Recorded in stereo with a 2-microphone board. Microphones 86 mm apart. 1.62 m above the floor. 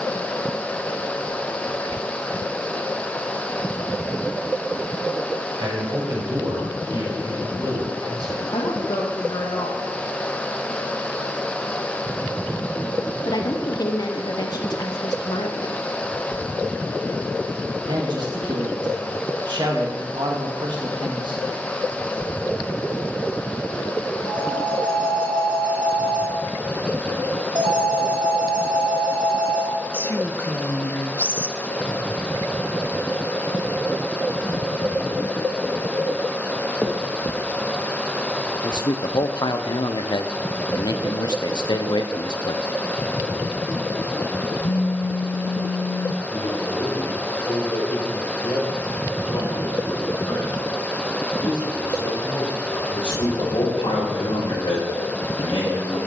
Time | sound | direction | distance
5.6 | a man speaking | 50° right (ahead or behind) | 5 m
8.5 | a woman speaking | 70° left (ahead or behind) | 1.5 m
13.2 | a woman speaking | 50° left (ahead or behind) | 1.1 m
17.9 | a man speaking | 60° right (ahead or behind) | 1.7 m
24.2 | a phone ringing | 80° right | 3 m
29.9 | a woman speaking | 25° left (ahead or behind) | 0.8 m
36.8 | a finger snap | 15° right (ahead or behind) | 1.3 m
38.6 | a man speaking | 55° left (ahead or behind) | 0.8 m
44.6 | a phone buzzing | 65° left (ahead or behind) | 0.8 m
46.3 | a man speaking | 65° left (ahead or behind) | 6 m
52.9 | a man speaking | 85° left | 5 m